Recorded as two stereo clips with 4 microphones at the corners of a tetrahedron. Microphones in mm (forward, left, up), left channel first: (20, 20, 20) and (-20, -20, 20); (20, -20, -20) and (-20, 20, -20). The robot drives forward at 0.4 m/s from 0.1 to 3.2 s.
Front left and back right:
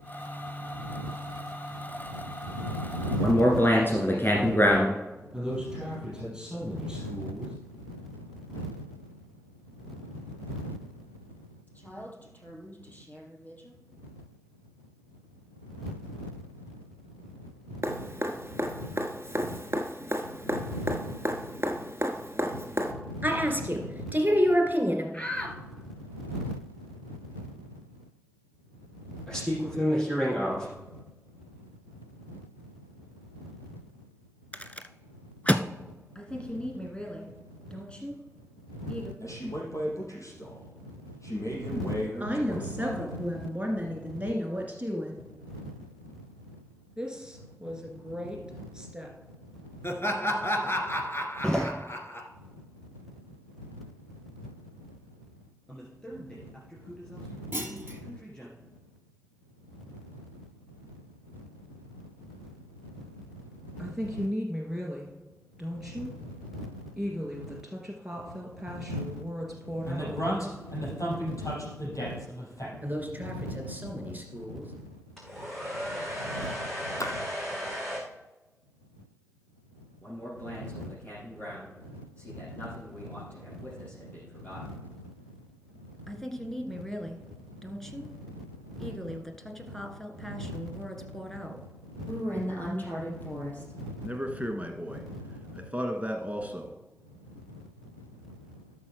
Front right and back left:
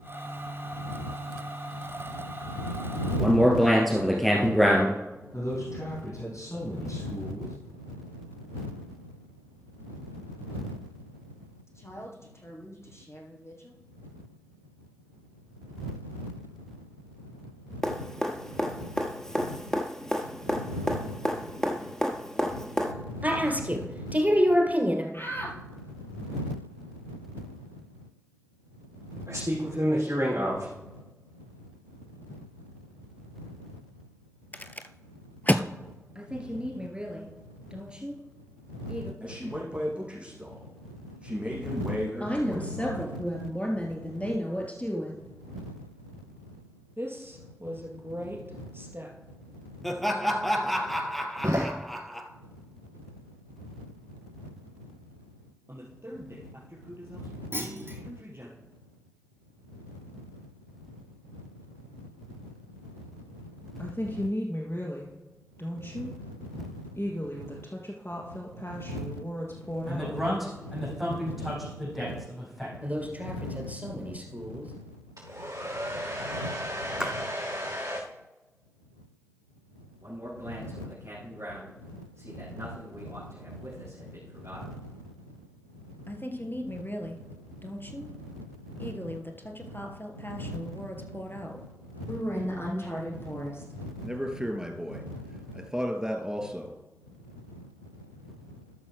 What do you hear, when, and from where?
3.2 s a man speaking: 40° left, 1.6 m
5.3 s a man speaking: 60° right, 4 m
11.7 s a woman speaking: 15° right, 3 m
17.8 s dripping: 125° right, 1.2 m
23.2 s a woman speaking: straight behind, 2 m
25.1 s a shout: 20° right, 2.5 m
29.3 s a man speaking: 120° left, 3.5 m
34.5 s a rattle: 5° right, 0.5 m
36.1 s a woman speaking: 85° left, 1.6 m
39.2 s a man speaking: 65° left, 4.5 m
42.2 s a woman speaking: 90° right, 1.5 m
47.0 s a woman speaking: 155° left, 1.9 m
49.8 s laughter: 40° left, 1.6 m
51.4 s a door slam: 125° left, 3 m
55.7 s a man speaking: 120° left, 2.5 m
57.5 s a clunk: 175° left, 1.6 m
63.8 s a woman speaking: 55° right, 1.6 m
69.9 s a man speaking: 45° left, 5 m
72.8 s a man speaking: straight behind, 2.5 m
75.2 s a hair dryer: 130° left, 3 m
77.0 s a splash: 60° left, 1.3 m
80.0 s a man speaking: 100° left, 4 m
86.1 s a woman speaking: 35° right, 1.5 m
92.1 s a woman speaking: 10° right, 3.5 m
94.0 s a man speaking: 165° right, 1.3 m